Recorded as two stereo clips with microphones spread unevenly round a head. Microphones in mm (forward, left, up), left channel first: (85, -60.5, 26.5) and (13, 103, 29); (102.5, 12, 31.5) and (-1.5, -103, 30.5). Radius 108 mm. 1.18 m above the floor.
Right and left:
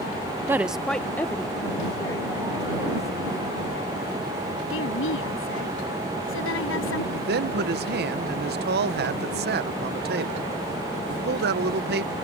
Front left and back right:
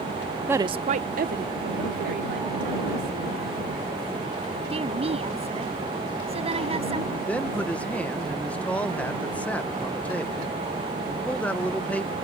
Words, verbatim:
That is quite evident. Dear me, so then I have some... Then put his hand in his tall hat that sat on the table. Pulled out a little paper.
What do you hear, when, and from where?
0.5 s a woman speaking: 170° left; by 4.6 s 140° right
4.7 s a woman speaking: 85° right
7.1 s a man speaking: 130° left